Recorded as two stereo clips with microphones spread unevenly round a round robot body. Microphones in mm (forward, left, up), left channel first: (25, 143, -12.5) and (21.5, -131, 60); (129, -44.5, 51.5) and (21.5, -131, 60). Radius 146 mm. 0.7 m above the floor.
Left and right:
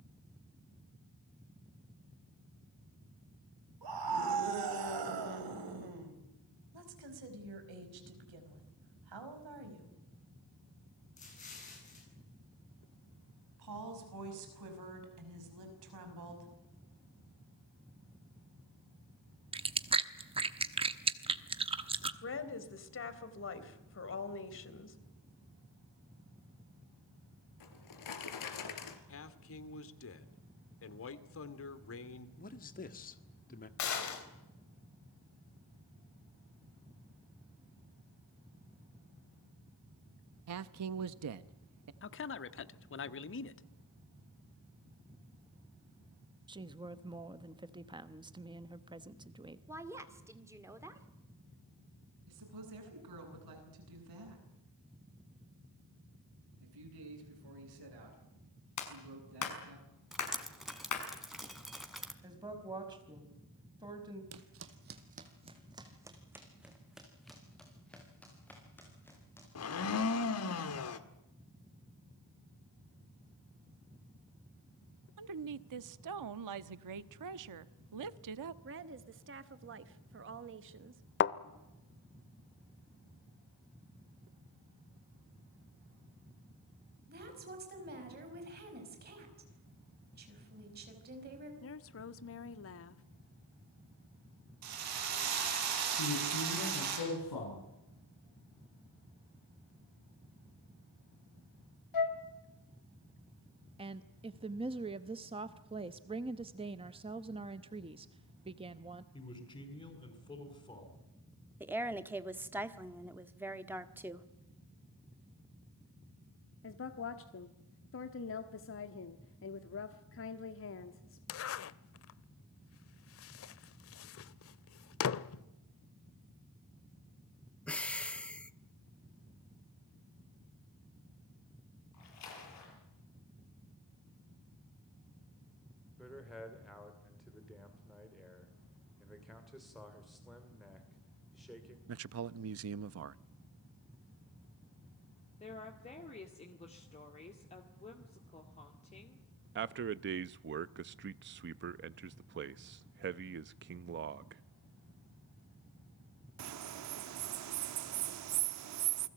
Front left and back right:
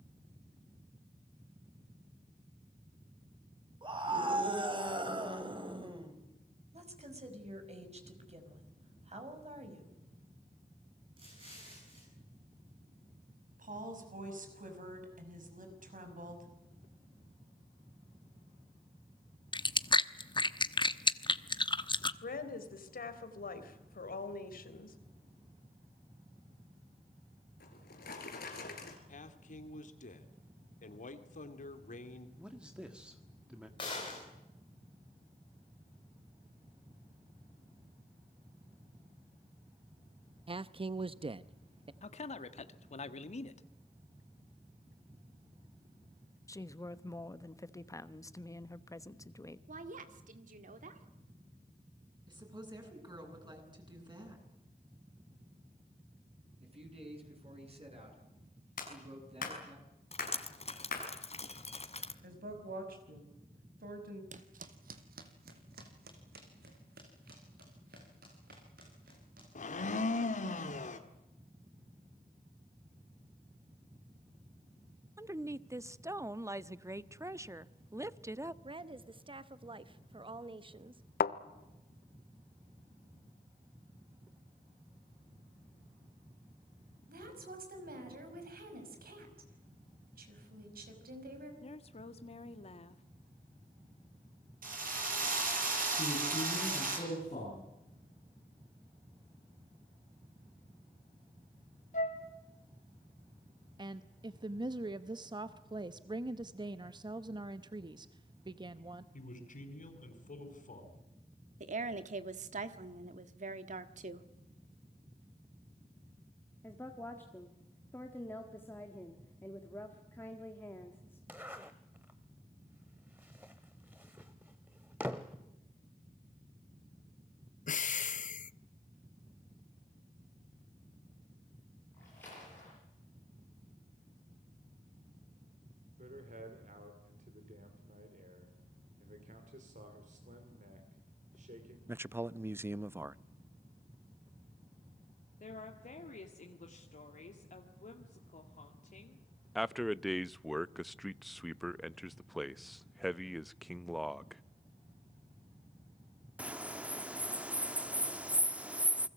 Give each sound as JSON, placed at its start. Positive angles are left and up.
{"t": 3.8, "sound": "a scream", "azimuth_deg": -90, "distance_m": 5.0}
{"t": 6.7, "sound": "a woman speaking", "azimuth_deg": -105, "distance_m": 6.0}
{"t": 11.2, "sound": "an explosion", "azimuth_deg": 155, "distance_m": 8.5}
{"t": 13.6, "sound": "a woman speaking", "azimuth_deg": -120, "distance_m": 6.0}
{"t": 19.5, "sound": "chewing", "azimuth_deg": -15, "distance_m": 1.2}
{"t": 22.2, "sound": "a woman speaking", "azimuth_deg": 50, "distance_m": 3.0}
{"t": 27.6, "sound": "a drawer", "azimuth_deg": 75, "distance_m": 3.0}
{"t": 29.1, "sound": "a man speaking", "azimuth_deg": 65, "distance_m": 2.5}
{"t": 32.4, "sound": "a man speaking", "azimuth_deg": 135, "distance_m": 1.5}
{"t": 33.8, "sound": "a gunshot", "azimuth_deg": 105, "distance_m": 4.0}
{"t": 40.5, "sound": "a man speaking", "azimuth_deg": -105, "distance_m": 0.7}
{"t": 42.0, "sound": "a man speaking", "azimuth_deg": 70, "distance_m": 1.2}
{"t": 46.5, "sound": "a woman speaking", "azimuth_deg": -5, "distance_m": 1.2}
{"t": 49.7, "sound": "a woman speaking", "azimuth_deg": -175, "distance_m": 1.7}
{"t": 52.3, "sound": "a woman speaking", "azimuth_deg": -85, "distance_m": 10.0}
{"t": 56.6, "sound": "a man speaking", "azimuth_deg": -95, "distance_m": 8.0}
{"t": 58.8, "sound": "a clap", "azimuth_deg": 75, "distance_m": 6.0}
{"t": 60.1, "sound": "dripping", "azimuth_deg": -5, "distance_m": 2.5}
{"t": 62.2, "sound": "a woman speaking", "azimuth_deg": -170, "distance_m": 4.5}
{"t": 64.3, "sound": "footsteps", "azimuth_deg": -115, "distance_m": 1.9}
{"t": 69.5, "sound": "a blender", "azimuth_deg": 70, "distance_m": 1.8}
{"t": 75.2, "sound": "a woman speaking", "azimuth_deg": -70, "distance_m": 1.1}
{"t": 78.6, "sound": "a woman speaking", "azimuth_deg": -130, "distance_m": 1.3}
{"t": 81.2, "sound": "a thud", "azimuth_deg": 35, "distance_m": 0.9}
{"t": 87.1, "sound": "a woman speaking", "azimuth_deg": -150, "distance_m": 5.5}
{"t": 91.6, "sound": "a woman speaking", "azimuth_deg": 80, "distance_m": 1.2}
{"t": 94.6, "sound": "a drill", "azimuth_deg": -125, "distance_m": 7.0}
{"t": 96.0, "sound": "a man speaking", "azimuth_deg": 110, "distance_m": 8.0}
{"t": 101.9, "sound": "a flute", "azimuth_deg": 90, "distance_m": 3.0}
{"t": 103.8, "sound": "a woman speaking", "azimuth_deg": -170, "distance_m": 0.8}
{"t": 109.1, "sound": "a man speaking", "azimuth_deg": 20, "distance_m": 5.0}
{"t": 111.6, "sound": "a woman speaking", "azimuth_deg": 180, "distance_m": 1.1}
{"t": 116.6, "sound": "a woman speaking", "azimuth_deg": 115, "distance_m": 1.2}
{"t": 121.3, "sound": "a zipper", "azimuth_deg": 140, "distance_m": 0.6}
{"t": 127.7, "sound": "breathing", "azimuth_deg": 10, "distance_m": 0.5}
{"t": 131.9, "sound": "a splash", "azimuth_deg": 120, "distance_m": 8.0}
{"t": 136.0, "sound": "a man speaking", "azimuth_deg": 175, "distance_m": 2.5}
{"t": 141.9, "sound": "a man speaking", "azimuth_deg": -70, "distance_m": 0.6}
{"t": 145.4, "sound": "a woman speaking", "azimuth_deg": 30, "distance_m": 2.0}
{"t": 149.6, "sound": "a man speaking", "azimuth_deg": -45, "distance_m": 0.5}
{"t": 156.4, "sound": "a bird", "azimuth_deg": -60, "distance_m": 1.0}